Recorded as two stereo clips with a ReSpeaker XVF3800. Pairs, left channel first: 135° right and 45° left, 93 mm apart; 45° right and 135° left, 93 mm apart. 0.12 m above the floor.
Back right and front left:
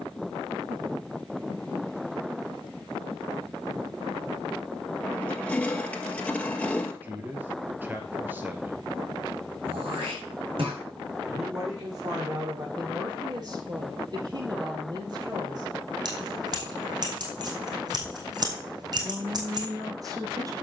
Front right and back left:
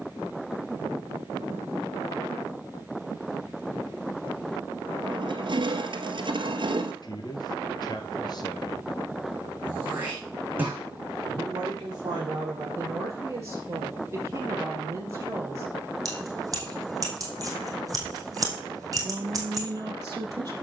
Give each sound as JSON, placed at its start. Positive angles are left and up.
{"t": 5.0, "sound": "crushing", "azimuth_deg": 150, "distance_m": 1.5}
{"t": 7.0, "sound": "a man speaking", "azimuth_deg": -20, "distance_m": 2.5}
{"t": 9.7, "sound": "throat clearing", "azimuth_deg": 65, "distance_m": 6.5}
{"t": 11.2, "sound": "a man speaking", "azimuth_deg": 95, "distance_m": 6.5}
{"t": 12.8, "sound": "a woman speaking", "azimuth_deg": 80, "distance_m": 4.0}
{"t": 16.1, "sound": "keys jangling", "azimuth_deg": 85, "distance_m": 3.5}
{"t": 19.0, "sound": "a woman speaking", "azimuth_deg": 90, "distance_m": 3.5}